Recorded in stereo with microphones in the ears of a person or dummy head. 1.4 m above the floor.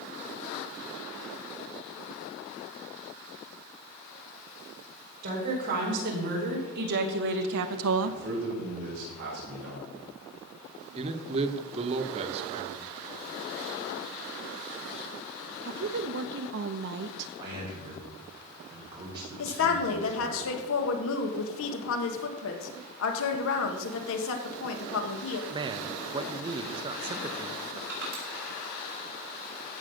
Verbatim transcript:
Darker crimes than murder? Ejaculated Capitola. Further than this has to be known. In it lived the Lopez family. Have you been working all night? I am. His family, that had straightforward moved with feet upon his footprints, are turned around so that they set the point upon the heel. Man, what you need is not sympathy.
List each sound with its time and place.
5.2 s a woman speaking: 55° right (ahead or behind), 4.5 m; by 8.2 s 50° right (ahead or behind), 0.7 m
8.0 s a man speaking: 60° right (ahead or behind), 5.5 m
10.9 s a man speaking: 25° right (ahead or behind), 1.1 m
15.7 s a woman speaking: 55° right (ahead or behind), 1.0 m
17.4 s a man speaking: 30° right (ahead or behind), 4.5 m
19.4 s a woman speaking: 75° left (ahead or behind), 1.5 m
25.5 s a man speaking: 35° right (ahead or behind), 0.9 m
27.9 s crushing: 60° right (ahead or behind), 5 m